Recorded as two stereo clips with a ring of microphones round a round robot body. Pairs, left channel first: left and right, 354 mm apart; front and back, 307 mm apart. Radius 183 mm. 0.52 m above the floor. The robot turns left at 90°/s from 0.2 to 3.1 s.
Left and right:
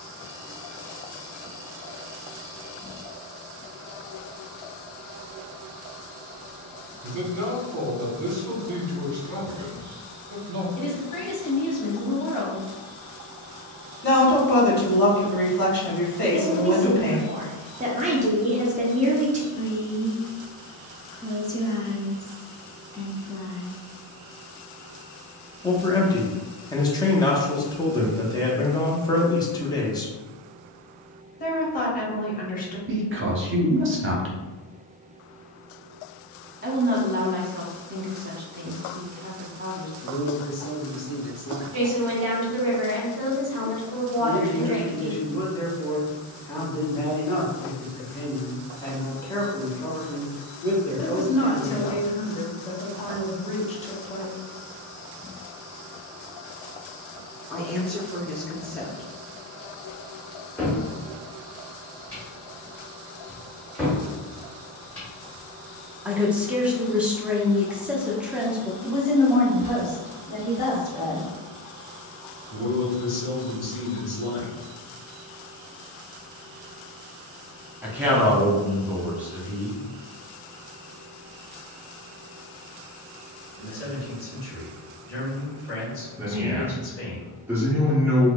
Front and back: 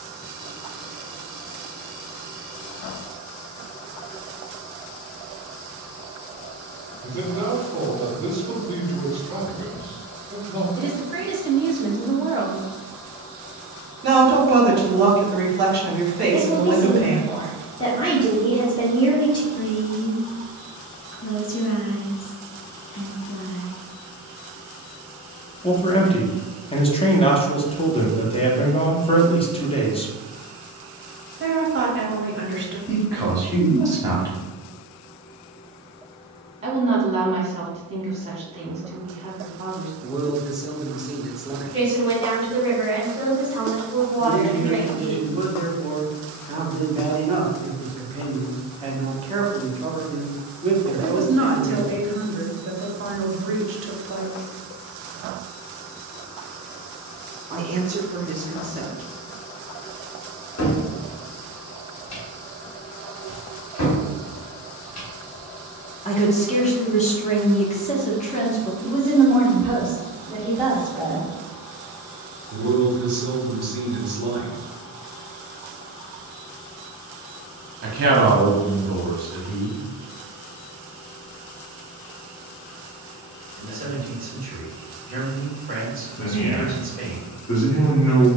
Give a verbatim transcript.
Is it doubtful that this will lead to extravagance? It is the greatest amusement in the world. Now, don't bother to look at the reflection of your face in the window pane. That my duty has been merely to breathe. Close your eyes and fly. Both were empty, and his trained nostrils told him that they had been gone for at least two days. Sarah thought Emily understood. Because you must not. I will not allow myself to think of such things to be Father Father's. The will of the soul received its life. Jason went down to the river and filled his helmet full of water and drank it. He would therefore have been bad enough if his companions had not carefully covered him with their. It was not until eight hundred that the final breach took place. I answer for his consent. I could scarcely restrain the excessive transport. It was in the Morning Post that he thus read. The will of his soul received its life. I cannot open the doors, said he. In the seventeenth century, Germany, France, Western France, and Spain. Does anyone know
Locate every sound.
7.0 s a man speaking: 75° right, 1.5 m
10.8 s a woman speaking: 105° left, 2.0 m
14.0 s a woman speaking: 140° left, 1.5 m
16.3 s a woman speaking: 55° right, 0.7 m
19.5 s a woman speaking: 15° left, 0.8 m
25.6 s a man speaking: 30° left, 0.7 m
31.4 s a woman speaking: 145° left, 1.2 m
32.9 s a man speaking: 110° right, 0.9 m
36.6 s a woman speaking: 130° right, 0.9 m
40.0 s a man speaking: 90° left, 1.3 m
41.7 s a woman speaking: 70° right, 1.4 m
44.2 s a man speaking: 155° left, 1.0 m
51.0 s a woman speaking: 155° left, 0.9 m
57.5 s a woman speaking: 175° left, 0.7 m
60.6 s a cupboard door: 5° left, 1.3 m
66.0 s a woman speaking: 10° right, 0.7 m
68.8 s a woman speaking: 95° left, 1.9 m
72.5 s a man speaking: 135° left, 1.8 m
77.8 s a man speaking: 170° right, 1.0 m
83.6 s a man speaking: 130° left, 1.7 m
86.2 s a man speaking: 10° right, 1.1 m